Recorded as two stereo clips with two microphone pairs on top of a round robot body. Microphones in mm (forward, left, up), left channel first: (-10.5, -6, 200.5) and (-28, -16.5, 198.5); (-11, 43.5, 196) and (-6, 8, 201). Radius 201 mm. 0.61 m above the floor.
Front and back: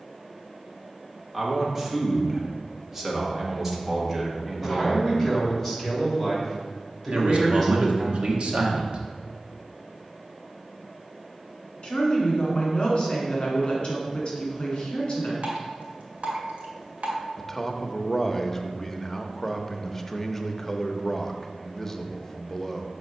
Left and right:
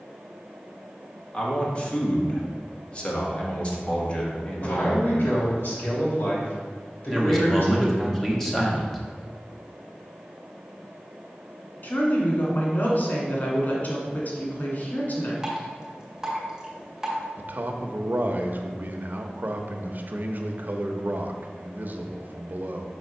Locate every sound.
1.3 s a man speaking: 140° left, 1.8 m
4.6 s a man speaking: 110° left, 2.5 m
7.1 s a man speaking: straight behind, 1.6 m
11.8 s a woman speaking: 70° left, 2 m
15.4 s dripping: 160° right, 1.5 m
17.4 s a man speaking: 50° right, 0.8 m